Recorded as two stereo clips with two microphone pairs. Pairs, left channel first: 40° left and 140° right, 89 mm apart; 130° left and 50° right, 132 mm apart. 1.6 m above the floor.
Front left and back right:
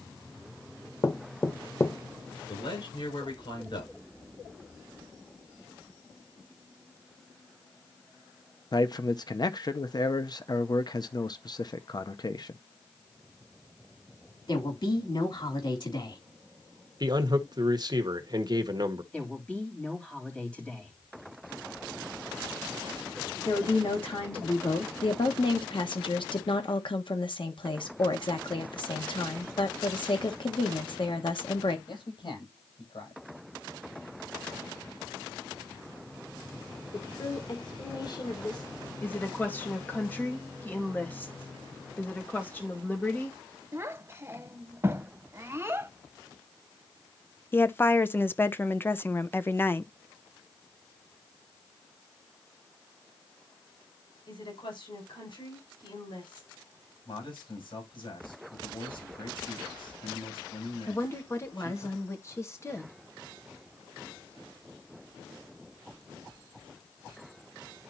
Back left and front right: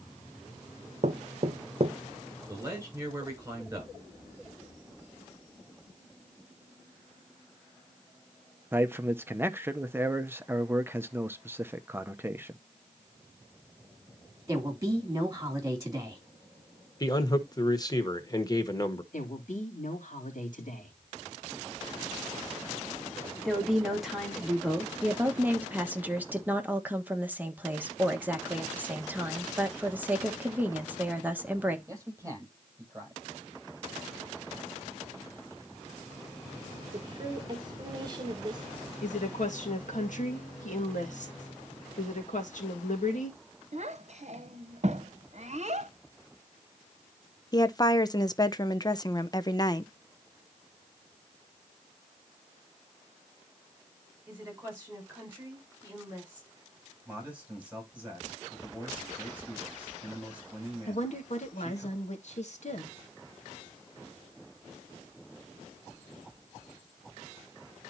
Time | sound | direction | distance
1.0 | knocking | 25° right | 0.8 m
2.5 | a man speaking | 20° left | 6 m
8.7 | a man speaking | 20° left | 0.7 m
14.5 | a woman speaking | 15° left | 3 m
17.0 | a man speaking | 170° right | 1.3 m
19.1 | a woman speaking | 120° left | 3 m
23.4 | a woman speaking | 40° left | 2.5 m
25.0 | a woman speaking | 25° left | 1.3 m
31.9 | a man speaking | 15° left | 7.5 m
36.9 | a woman speaking | 5° left | 1.4 m
39.0 | a woman speaking | 110° left | 2.0 m
43.7 | a child speaking | 80° right | 0.9 m
47.5 | a woman speaking | 95° left | 0.6 m
54.3 | a woman speaking | 25° left | 6.5 m
57.0 | a man speaking | 25° left | 7.5 m
60.9 | a woman speaking | 100° left | 1.7 m